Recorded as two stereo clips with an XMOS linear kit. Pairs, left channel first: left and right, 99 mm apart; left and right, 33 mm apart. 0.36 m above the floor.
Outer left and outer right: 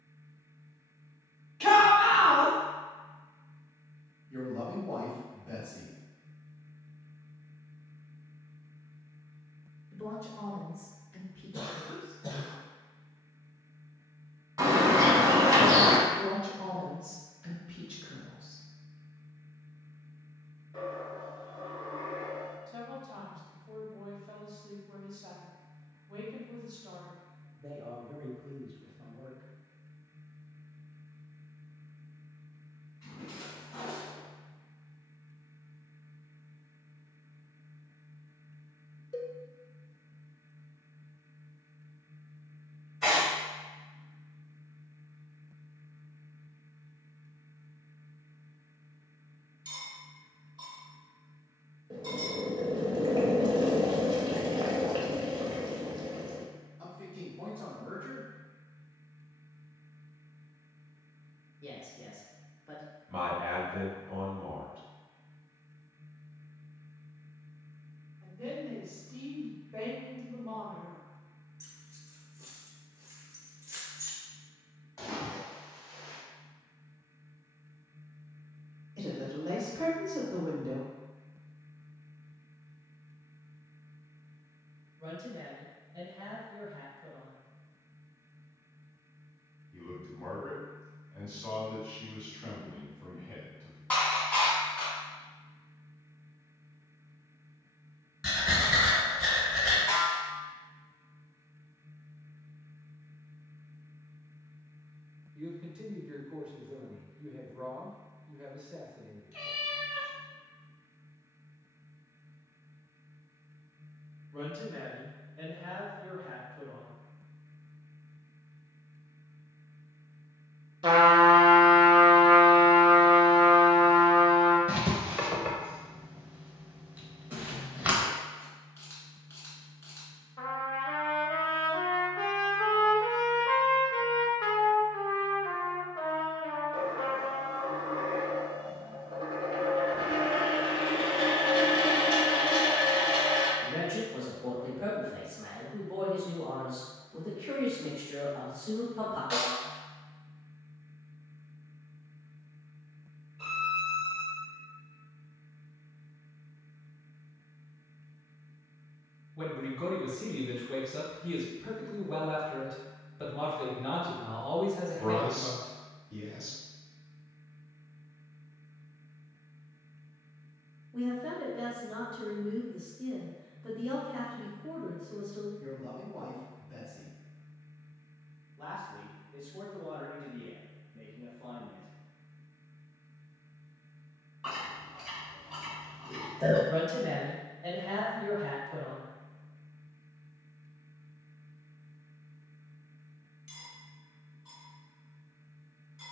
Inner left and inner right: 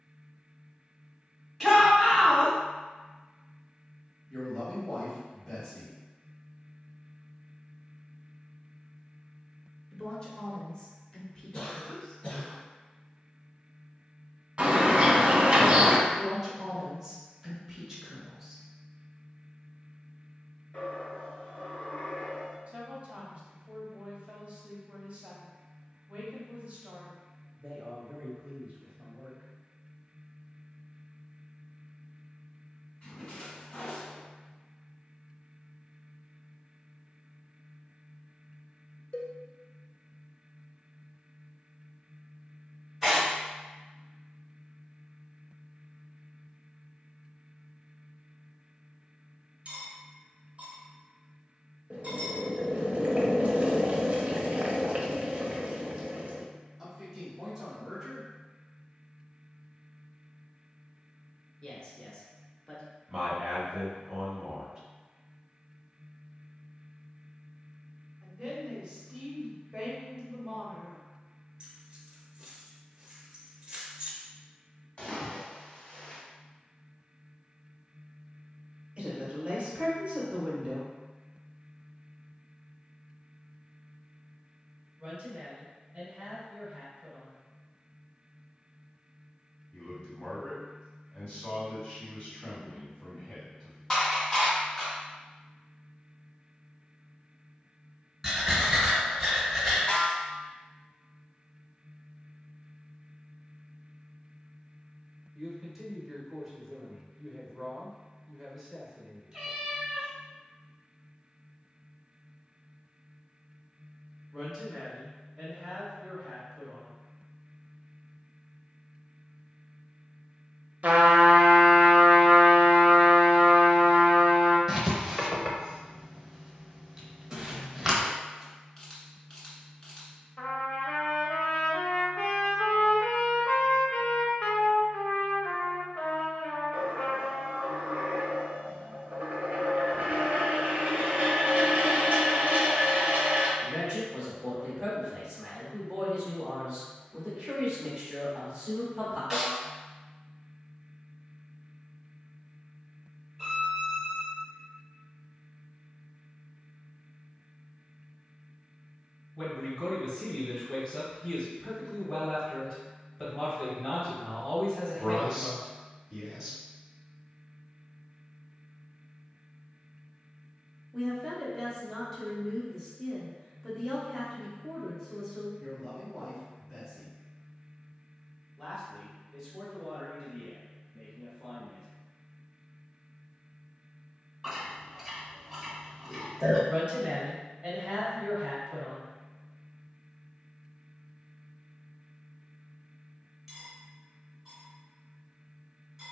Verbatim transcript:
Come on! Your loving wife, Betsy. Blanched almonds and peach cookies. Blanched almonds and peach kernels. Several times the poor boy fell asleep where he sat, wakened with a start. They are very pleased with my work. Up fifteen points on the merger? Yes, yes, but... My Advent on Mart. And then they steamed bang into the monitor. It had little lace curtains at the window. Run to bed and have your hat put on. He looked at Margaret and saw that she was trembling from head to foot. You have continued your course of villainy. You have robbed, you have assassinated. Run to bed and have your hat put on. Merchant was a portly purple-faced man who bore his new honors with a curious mixture of smooth papa... When Grigori Vasilievich wakes up, he is perfectly well after it, but Marfa Ignatievna always has a headache about... he asked. We have found it best not to remove the skin, but the elk have to be quartered so as to... Your loving wife, Betsy. Lastly, they squirt the water into the egg, making a fine mist. Run to bed and have your hat put on.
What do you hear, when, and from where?
1.6 s a shout: 5° left (ahead or behind), 1.9 m
4.3 s a man speaking: 20° left (ahead or behind), 1.6 m
9.9 s a woman speaking: 25° left (ahead or behind), 0.9 m
11.5 s a cough: 40° left (ahead or behind), 2.0 m
14.6 s a bird: 35° right (ahead or behind), 0.5 m
16.1 s a woman speaking: 10° right (ahead or behind), 1.1 m
20.7 s a dropped coin: 45° left (ahead or behind), 1.4 m
22.7 s a woman speaking: 45° right (ahead or behind), 1.1 m
27.6 s a man speaking: 40° right (ahead or behind), 1.4 m
33.0 s a splash: 40° left (ahead or behind), 1.6 m
39.1 s a cowbell: 45° left (ahead or behind), 0.7 m
43.0 s tearing paper: 5° right (ahead or behind), 1.7 m
49.6 s cutlery clinking: 50° right (ahead or behind), 0.8 m
51.9 s boiling: 50° right (ahead or behind), 0.5 m
56.8 s a man speaking: 20° right (ahead or behind), 1.0 m
61.6 s a man speaking: 25° left (ahead or behind), 1.0 m
63.1 s a man speaking: 15° right (ahead or behind), 1.3 m
68.2 s a woman speaking: 25° right (ahead or behind), 1.2 m
71.6 s keys jangling: 30° right (ahead or behind), 0.8 m
75.0 s a splash: 35° left (ahead or behind), 1.7 m
79.0 s a woman speaking: 40° right (ahead or behind), 1.2 m
85.0 s a woman speaking: 40° right (ahead or behind), 1.6 m
89.7 s a man speaking: 25° left (ahead or behind), 1.9 m
93.9 s dishes clattering: 15° left (ahead or behind), 1.6 m
98.2 s breathing: 5° right (ahead or behind), 1.8 m
99.9 s a snare drum: 35° left (ahead or behind), 0.8 m
105.3 s a man speaking: 10° right (ahead or behind), 0.9 m
109.3 s a cat meowing: 10° right (ahead or behind), 1.9 m
114.3 s a woman speaking: 5° left (ahead or behind), 1.7 m
120.8 s a trumpet: 55° right (ahead or behind), 0.6 m
124.7 s writing: 15° right (ahead or behind), 0.6 m
127.3 s a splash: 20° right (ahead or behind), 0.9 m
128.8 s a camera shutter: 25° left (ahead or behind), 1.1 m
130.4 s a trumpet: 40° left (ahead or behind), 0.6 m
136.7 s a dropped coin: 60° right (ahead or behind), 0.9 m
143.6 s a man speaking: 25° right (ahead or behind), 1.2 m
149.3 s a snare drum: 10° right (ahead or behind), 1.9 m
153.4 s a violin: centre (ahead or behind), 1.7 m
159.4 s a man speaking: 15° left (ahead or behind), 1.5 m
165.0 s a man speaking: 5° right (ahead or behind), 1.9 m
170.9 s a woman speaking: 10° left (ahead or behind), 1.3 m
175.6 s a man speaking: 5° right (ahead or behind), 1.8 m
178.6 s a man speaking: 15° right (ahead or behind), 1.5 m
184.4 s chewing: 5° right (ahead or behind), 0.9 m
186.7 s a woman speaking: 35° right (ahead or behind), 1.4 m
193.5 s cutlery clinking: 10° right (ahead or behind), 1.8 m